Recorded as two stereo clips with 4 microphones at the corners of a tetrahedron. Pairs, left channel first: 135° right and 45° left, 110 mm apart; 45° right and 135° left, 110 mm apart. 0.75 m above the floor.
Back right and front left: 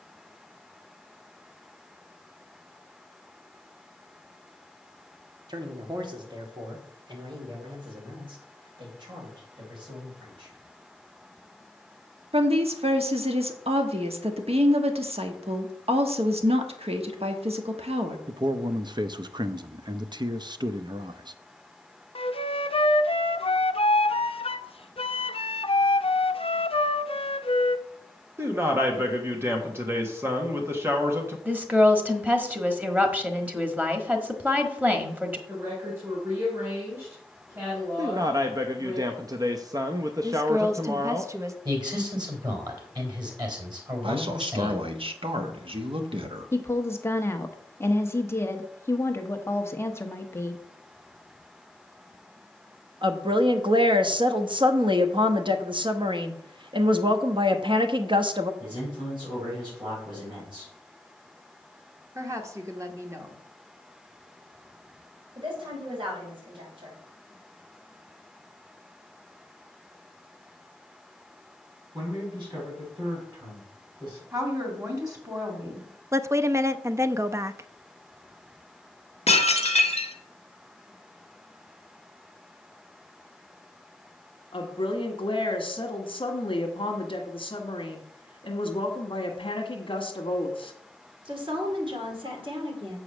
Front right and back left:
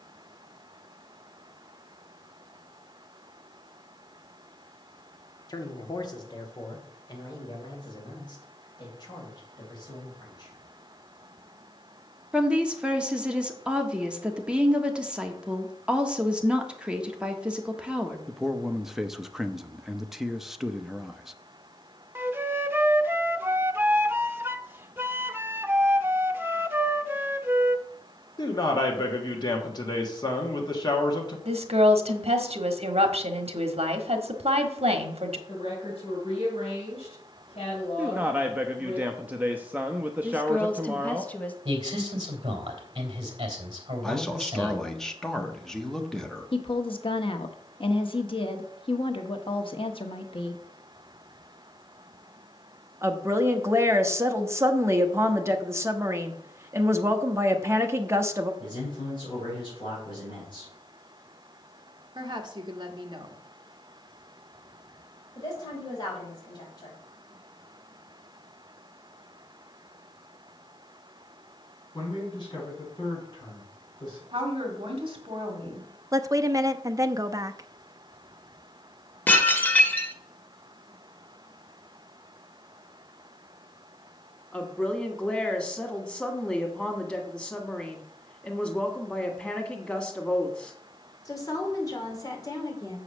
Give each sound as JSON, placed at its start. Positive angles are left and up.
{"t": 5.5, "sound": "a man speaking", "azimuth_deg": 0, "distance_m": 1.3}
{"t": 12.3, "sound": "a woman speaking", "azimuth_deg": 55, "distance_m": 1.2}
{"t": 18.3, "sound": "a man speaking", "azimuth_deg": 50, "distance_m": 0.6}
{"t": 22.1, "sound": "a flute", "azimuth_deg": -155, "distance_m": 0.5}
{"t": 28.4, "sound": "a man speaking", "azimuth_deg": -15, "distance_m": 1.4}
{"t": 31.4, "sound": "a woman speaking", "azimuth_deg": 120, "distance_m": 1.3}
{"t": 35.5, "sound": "a woman speaking", "azimuth_deg": -20, "distance_m": 3.0}
{"t": 38.0, "sound": "a man speaking", "azimuth_deg": 70, "distance_m": 0.7}
{"t": 40.2, "sound": "a woman speaking", "azimuth_deg": 15, "distance_m": 1.0}
{"t": 41.6, "sound": "a man speaking", "azimuth_deg": 95, "distance_m": 3.0}
{"t": 44.0, "sound": "a man speaking", "azimuth_deg": 40, "distance_m": 1.1}
{"t": 46.5, "sound": "a woman speaking", "azimuth_deg": -70, "distance_m": 1.0}
{"t": 53.0, "sound": "a woman speaking", "azimuth_deg": 75, "distance_m": 1.0}
{"t": 58.6, "sound": "a man speaking", "azimuth_deg": 0, "distance_m": 5.0}
{"t": 62.1, "sound": "a woman speaking", "azimuth_deg": 100, "distance_m": 1.3}
{"t": 65.3, "sound": "a woman speaking", "azimuth_deg": 5, "distance_m": 5.0}
{"t": 71.9, "sound": "a man speaking", "azimuth_deg": 0, "distance_m": 5.5}
{"t": 74.3, "sound": "a woman speaking", "azimuth_deg": 105, "distance_m": 2.5}
{"t": 76.1, "sound": "a woman speaking", "azimuth_deg": 100, "distance_m": 0.5}
{"t": 79.3, "sound": "dishes clattering", "azimuth_deg": -120, "distance_m": 1.0}
{"t": 84.5, "sound": "a woman speaking", "azimuth_deg": -120, "distance_m": 1.5}
{"t": 91.2, "sound": "a woman speaking", "azimuth_deg": 10, "distance_m": 2.5}